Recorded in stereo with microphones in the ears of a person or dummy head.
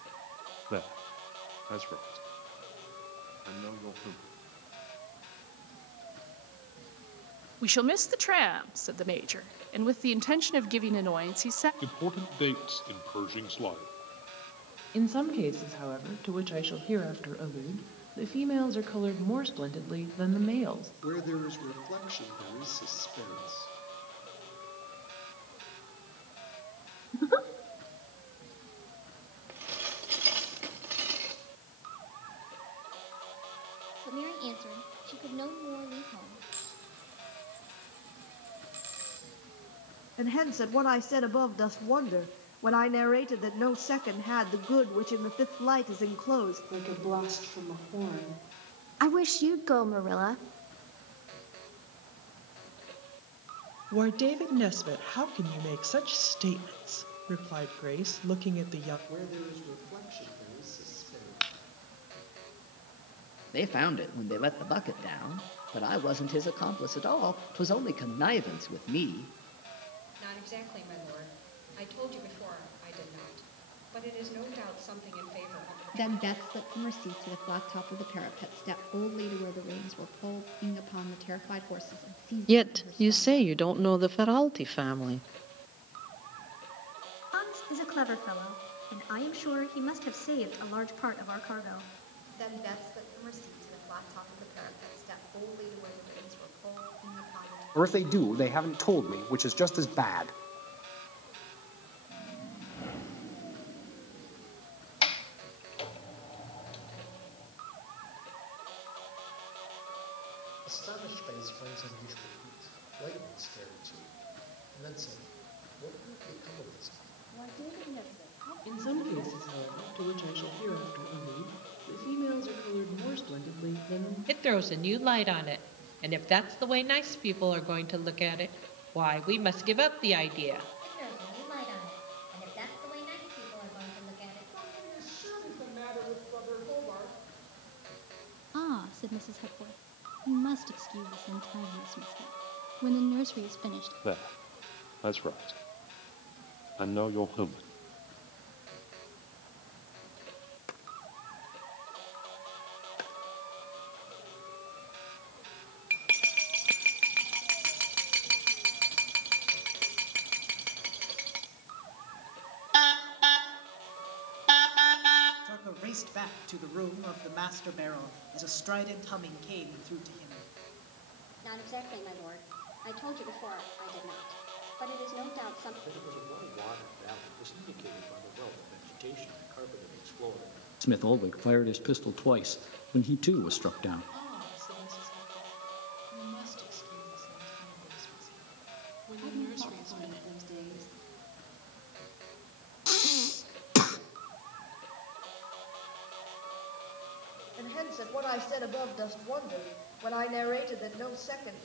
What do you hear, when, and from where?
0.7 s a man speaking: 40° right (ahead or behind), 0.5 m; by 4.3 s 70° right (ahead or behind), 2.5 m
7.6 s a woman speaking: 55° right (ahead or behind), 0.8 m
11.8 s a man speaking: 30° left (ahead or behind), 1.0 m
14.9 s a woman speaking: 5° right (ahead or behind), 3 m
21.0 s a man speaking: 70° left (ahead or behind), 4 m
27.1 s a giggle: 15° left (ahead or behind), 0.9 m
29.5 s dishes clattering: 10° right (ahead or behind), 2.5 m
34.0 s a woman speaking: 25° right (ahead or behind), 3 m
36.5 s dishes clattering: 10° right (ahead or behind), 5 m
40.2 s a woman speaking: 65° left (ahead or behind), 0.8 m
46.7 s a woman speaking: 25° right (ahead or behind), 6 m
49.0 s a woman speaking: 60° right (ahead or behind), 1.2 m
53.9 s a woman speaking: 70° right (ahead or behind), 2 m
59.1 s a man speaking: 75° right (ahead or behind), 5 m
61.4 s a clap: 5° left (ahead or behind), 1.8 m
63.5 s a man speaking: 50° left (ahead or behind), 1.5 m
70.2 s a woman speaking: 55° right (ahead or behind), 9 m
75.9 s a woman speaking: 45° left (ahead or behind), 1.9 m
82.5 s a woman speaking: centre (ahead or behind), 0.7 m
87.3 s a woman speaking: 65° left (ahead or behind), 2.5 m
92.3 s a woman speaking: 65° right (ahead or behind), 7.5 m
97.8 s a man speaking: 15° left (ahead or behind), 1.3 m
102.1 s a whoosh: 15° left (ahead or behind), 4 m
105.0 s a sliding door: 30° left (ahead or behind), 1.5 m
110.7 s a man speaking: 20° left (ahead or behind), 9 m
117.3 s a woman speaking: 20° left (ahead or behind), 5.5 m
118.7 s a woman speaking: 60° left (ahead or behind), 4.5 m
124.3 s a woman speaking: 40° right (ahead or behind), 2.5 m
130.8 s a woman speaking: 5° left (ahead or behind), 10 m
134.5 s a woman speaking: 70° right (ahead or behind), 7.5 m
138.5 s a woman speaking: 70° right (ahead or behind), 1.0 m
144.0 s a man speaking: 30° left (ahead or behind), 0.9 m
150.7 s chopping: 45° left (ahead or behind), 1.8 m
155.9 s cutlery clinking: 10° right (ahead or behind), 1.7 m
162.7 s a car horn: 40° right (ahead or behind), 3.5 m
165.4 s a man speaking: 80° right, 4.5 m
171.4 s a woman speaking: 20° left (ahead or behind), 5.5 m
175.8 s a man speaking: 75° right (ahead or behind), 5 m
180.8 s a man speaking: 85° left, 0.9 m
184.1 s a woman speaking: 65° right (ahead or behind), 5.5 m
189.2 s a woman speaking: 85° right, 4.5 m
192.9 s breathing: 80° left, 1.0 m
197.6 s a woman speaking: 20° left (ahead or behind), 7.5 m